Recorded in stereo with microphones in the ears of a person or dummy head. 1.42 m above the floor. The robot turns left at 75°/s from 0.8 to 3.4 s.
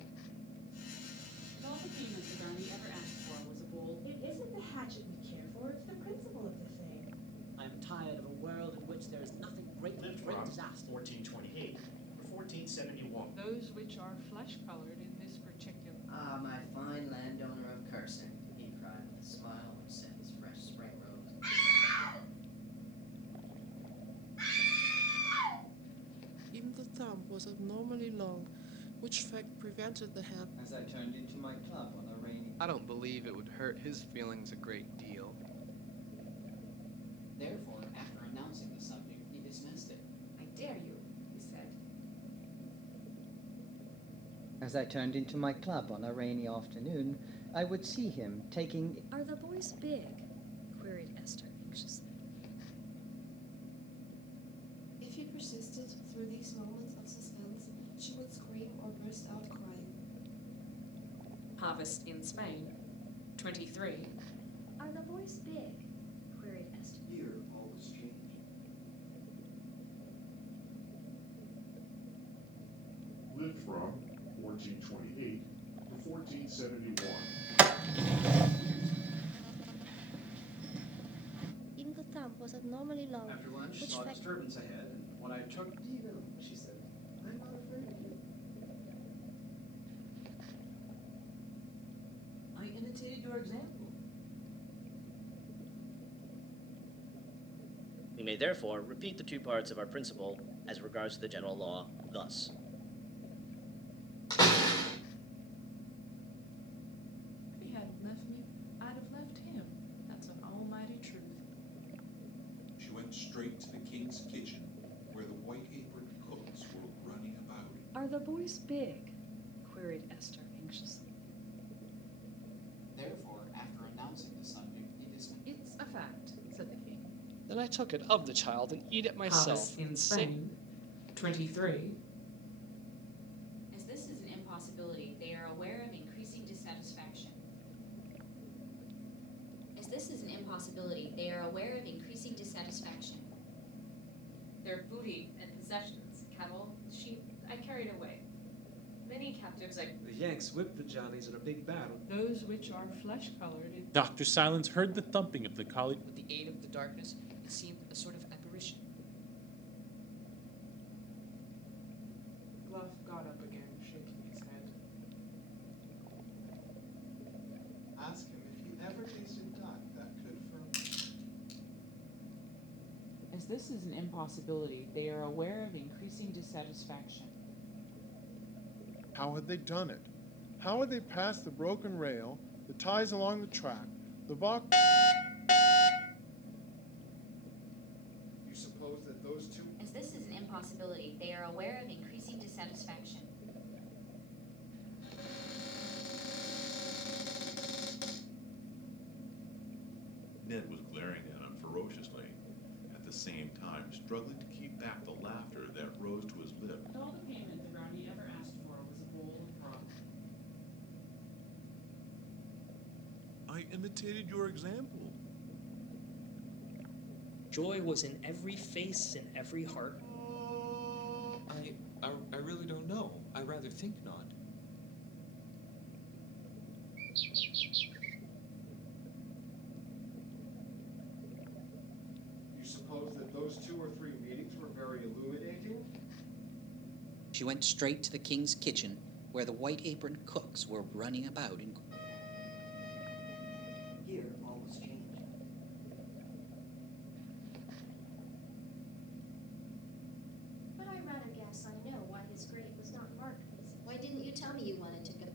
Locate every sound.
1.6 s a woman speaking: 65° right, 7.5 m; by 3.9 s 160° left, 7.5 m
4.0 s a woman speaking: 25° left (ahead or behind), 4.5 m
7.6 s a man speaking: 70° right (ahead or behind), 1.4 m
10.0 s a man speaking: 85° left, 6 m
13.3 s a woman speaking: centre (ahead or behind), 2 m
16.1 s a man speaking: 70° left (ahead or behind), 4 m
21.4 s a scream: 15° left (ahead or behind), 7 m
26.5 s a woman speaking: 55° right (ahead or behind), 0.7 m
30.6 s a man speaking: 25° left (ahead or behind), 6.5 m
32.6 s a man speaking: 55° right (ahead or behind), 0.5 m
37.4 s a woman speaking: 40° left (ahead or behind), 2.5 m
40.4 s a woman speaking: 45° left (ahead or behind), 4 m
44.6 s a man speaking: 5° right (ahead or behind), 0.6 m
49.1 s a woman speaking: 50° right (ahead or behind), 0.7 m
55.0 s a woman speaking: 30° left (ahead or behind), 2.5 m
61.6 s a woman speaking: 75° left (ahead or behind), 2 m
64.8 s a woman speaking: 5° left (ahead or behind), 4 m
67.1 s a man speaking: 65° left (ahead or behind), 3 m
73.3 s a man speaking: 25° left (ahead or behind), 3 m
77.0 s a sliding door: 5° right (ahead or behind), 1.2 m
81.8 s a woman speaking: 5° right (ahead or behind), 0.8 m
83.3 s a man speaking: 25° left (ahead or behind), 7 m
85.8 s a man speaking: 20° left (ahead or behind), 5.5 m
92.5 s a man speaking: 20° left (ahead or behind), 7.5 m
98.2 s a man speaking: centre (ahead or behind), 1.0 m
104.3 s a door slam: 20° left (ahead or behind), 3.5 m
107.5 s a woman speaking: 55° left (ahead or behind), 1.8 m
112.8 s a man speaking: 60° left (ahead or behind), 5 m
117.9 s a woman speaking: 5° right (ahead or behind), 1.8 m
122.9 s a woman speaking: 30° left (ahead or behind), 3.5 m
125.5 s a woman speaking: 50° right (ahead or behind), 1.1 m
127.5 s a man speaking: 35° right (ahead or behind), 0.6 m
129.3 s a woman speaking: 75° left (ahead or behind), 1.6 m
133.7 s a woman speaking: 55° left (ahead or behind), 4 m
139.8 s a woman speaking: 75° left (ahead or behind), 5.5 m
144.6 s a woman speaking: 45° left (ahead or behind), 5.5 m
150.0 s a man speaking: 70° right (ahead or behind), 1.2 m
152.1 s a woman speaking: 40° left (ahead or behind), 1.6 m
153.9 s a man speaking: 10° right (ahead or behind), 0.7 m
156.1 s a man speaking: 55° right (ahead or behind), 1.6 m
162.7 s a woman speaking: 10° left (ahead or behind), 5 m
168.0 s a woman speaking: 60° left (ahead or behind), 6 m
170.7 s crushing: 70° left (ahead or behind), 4 m
173.3 s a woman speaking: 25° left (ahead or behind), 0.7 m
179.2 s a man speaking: 15° left (ahead or behind), 0.5 m
184.7 s a fire alarm: 40° left (ahead or behind), 0.8 m
188.4 s a man speaking: 50° left (ahead or behind), 2.5 m
189.8 s a woman speaking: 15° right (ahead or behind), 3.5 m
195.0 s a cupboard door: 85° left, 2.5 m
200.4 s a man speaking: 65° left (ahead or behind), 1.9 m
206.9 s a woman speaking: 80° left, 3.5 m
213.5 s a man speaking: 80° right, 0.6 m
217.5 s a man speaking: 40° left (ahead or behind), 1.2 m
220.0 s singing: 65° right (ahead or behind), 1.7 m
221.5 s a man speaking: 60° left (ahead or behind), 1.3 m
227.0 s a bird: 60° right (ahead or behind), 0.6 m
232.5 s a man speaking: 35° left (ahead or behind), 8 m
237.3 s a man speaking: 25° right (ahead or behind), 0.7 m
241.9 s a violin: 60° left (ahead or behind), 8 m
244.0 s a man speaking: 45° left (ahead or behind), 8.5 m
250.8 s a woman speaking: 30° left (ahead or behind), 4 m
253.8 s a woman speaking: 50° left (ahead or behind), 4 m